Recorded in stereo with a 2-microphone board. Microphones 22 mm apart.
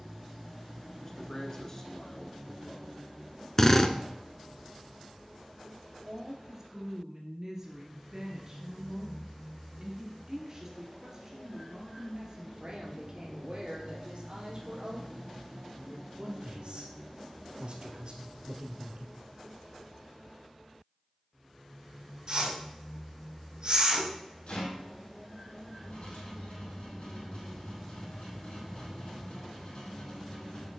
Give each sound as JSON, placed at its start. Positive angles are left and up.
{"t": 1.0, "sound": "a man speaking", "side_deg": 25, "distance_m": 1.4}
{"t": 3.6, "sound": "a drill", "side_deg": 20, "distance_m": 0.5}
{"t": 6.0, "sound": "a woman speaking", "side_deg": -30, "distance_m": 2.0}
{"t": 12.6, "sound": "a woman speaking", "side_deg": -50, "distance_m": 2.5}
{"t": 16.2, "sound": "a man speaking", "side_deg": -55, "distance_m": 2.5}
{"t": 22.3, "sound": "a whoosh", "side_deg": -40, "distance_m": 3.0}
{"t": 24.5, "sound": "a rattle", "side_deg": 70, "distance_m": 3.0}